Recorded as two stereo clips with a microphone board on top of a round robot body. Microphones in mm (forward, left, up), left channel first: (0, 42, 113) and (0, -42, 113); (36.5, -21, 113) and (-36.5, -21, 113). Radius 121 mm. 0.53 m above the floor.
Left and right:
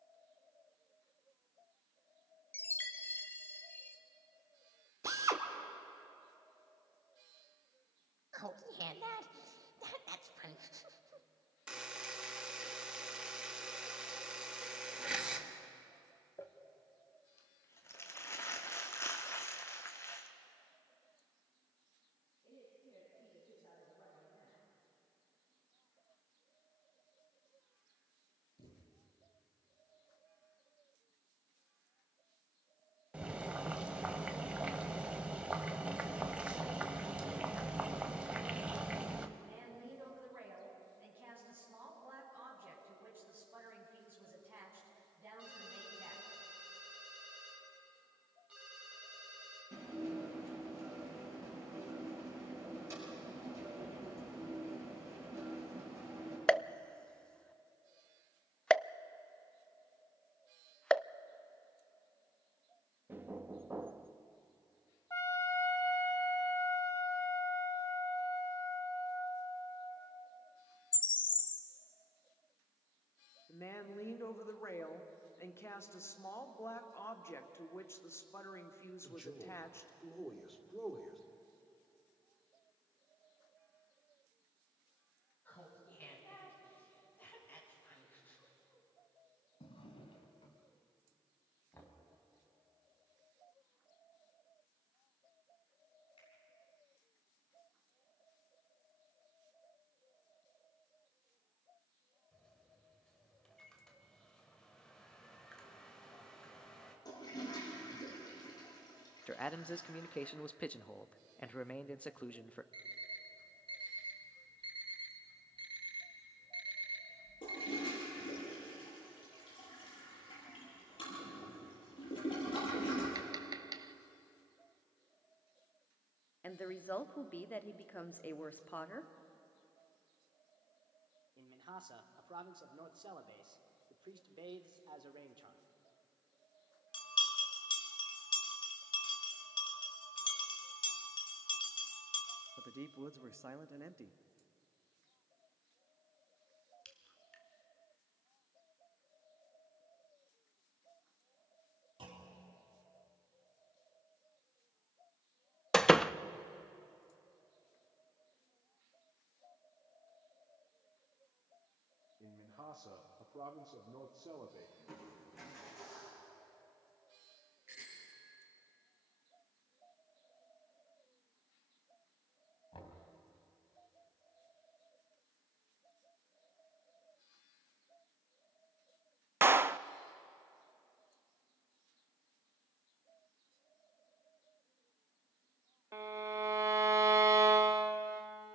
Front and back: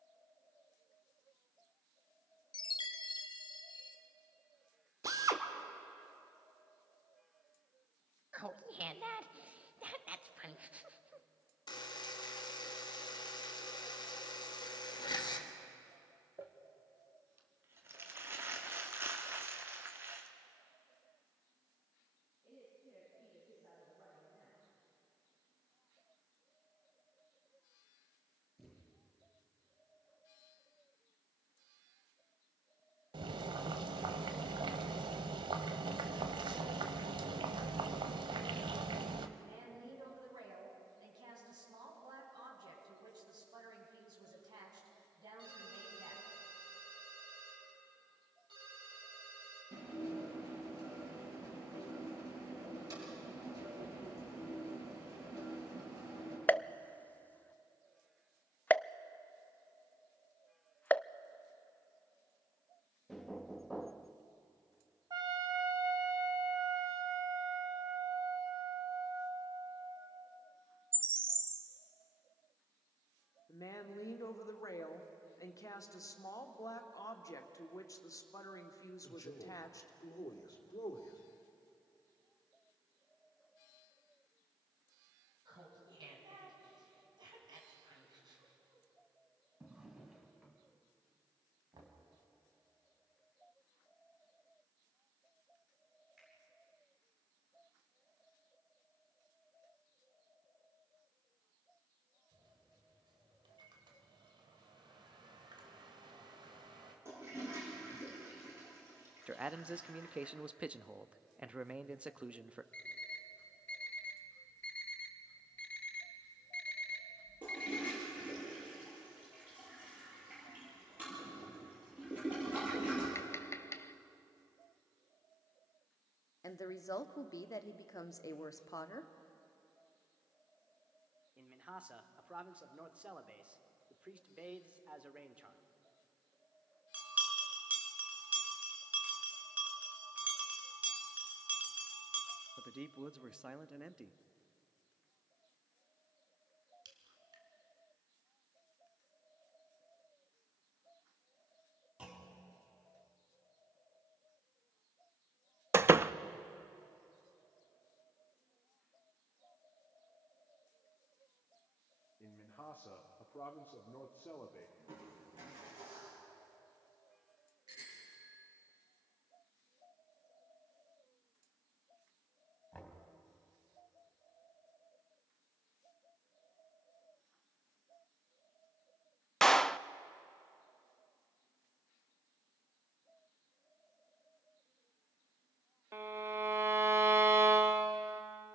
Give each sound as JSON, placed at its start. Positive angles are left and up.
{"t": 2.5, "sound": "a chime", "azimuth_deg": 25, "distance_m": 0.6}
{"t": 5.0, "sound": "a drill", "azimuth_deg": -140, "distance_m": 1.5}
{"t": 8.3, "sound": "laughter", "azimuth_deg": -115, "distance_m": 1.1}
{"t": 11.7, "sound": "a buzzer", "azimuth_deg": -10, "distance_m": 1.7}
{"t": 16.4, "sound": "crumpling", "azimuth_deg": 135, "distance_m": 1.8}
{"t": 22.4, "sound": "a woman speaking", "azimuth_deg": 125, "distance_m": 7.5}
{"t": 28.6, "sound": "a thud", "azimuth_deg": 95, "distance_m": 9.5}
{"t": 33.1, "sound": "boiling", "azimuth_deg": -165, "distance_m": 1.0}
{"t": 39.4, "sound": "a woman speaking", "azimuth_deg": -155, "distance_m": 5.5}
{"t": 45.4, "sound": "a ringtone", "azimuth_deg": -165, "distance_m": 9.5}
{"t": 49.7, "sound": "dishes clattering", "azimuth_deg": -145, "distance_m": 7.5}
{"t": 56.5, "sound": "a pop", "azimuth_deg": 25, "distance_m": 0.5}
{"t": 63.1, "sound": "knocking", "azimuth_deg": -80, "distance_m": 1.0}
{"t": 65.1, "sound": "a trumpet", "azimuth_deg": 150, "distance_m": 2.0}
{"t": 70.9, "sound": "a bird", "azimuth_deg": 120, "distance_m": 0.7}
{"t": 73.5, "sound": "a woman speaking", "azimuth_deg": 35, "distance_m": 1.7}
{"t": 79.0, "sound": "a man speaking", "azimuth_deg": 0, "distance_m": 2.0}
{"t": 85.5, "sound": "laughter", "azimuth_deg": 160, "distance_m": 5.5}
{"t": 89.6, "sound": "a drawer", "azimuth_deg": 100, "distance_m": 1.9}
{"t": 91.7, "sound": "knocking", "azimuth_deg": 155, "distance_m": 3.5}
{"t": 96.2, "sound": "a finger snap", "azimuth_deg": 100, "distance_m": 9.0}
{"t": 102.3, "sound": "a microwave", "azimuth_deg": 175, "distance_m": 2.5}
{"t": 107.0, "sound": "a toilet flushing", "azimuth_deg": 125, "distance_m": 4.5}
{"t": 109.3, "sound": "a man speaking", "azimuth_deg": 135, "distance_m": 0.7}
{"t": 112.7, "sound": "an alarm clock", "azimuth_deg": -70, "distance_m": 3.0}
{"t": 117.4, "sound": "a toilet flushing", "azimuth_deg": 110, "distance_m": 8.5}
{"t": 123.2, "sound": "tapping", "azimuth_deg": -55, "distance_m": 0.7}
{"t": 126.4, "sound": "a woman speaking", "azimuth_deg": 25, "distance_m": 1.2}
{"t": 131.4, "sound": "a man speaking", "azimuth_deg": -105, "distance_m": 1.5}
{"t": 136.9, "sound": "a bell", "azimuth_deg": 110, "distance_m": 1.5}
{"t": 142.6, "sound": "a man speaking", "azimuth_deg": -110, "distance_m": 0.8}
{"t": 146.8, "sound": "a crack", "azimuth_deg": 170, "distance_m": 1.7}
{"t": 152.0, "sound": "a clunk", "azimuth_deg": -105, "distance_m": 4.0}
{"t": 155.7, "sound": "a door slam", "azimuth_deg": 170, "distance_m": 0.6}
{"t": 162.2, "sound": "a man speaking", "azimuth_deg": -60, "distance_m": 1.2}
{"t": 164.8, "sound": "crushing", "azimuth_deg": -175, "distance_m": 9.0}
{"t": 167.7, "sound": "a bicycle bell", "azimuth_deg": -155, "distance_m": 7.5}
{"t": 172.7, "sound": "knocking", "azimuth_deg": 80, "distance_m": 4.0}
{"t": 179.4, "sound": "a clap", "azimuth_deg": -75, "distance_m": 0.6}
{"t": 185.9, "sound": "a violin", "azimuth_deg": -135, "distance_m": 1.4}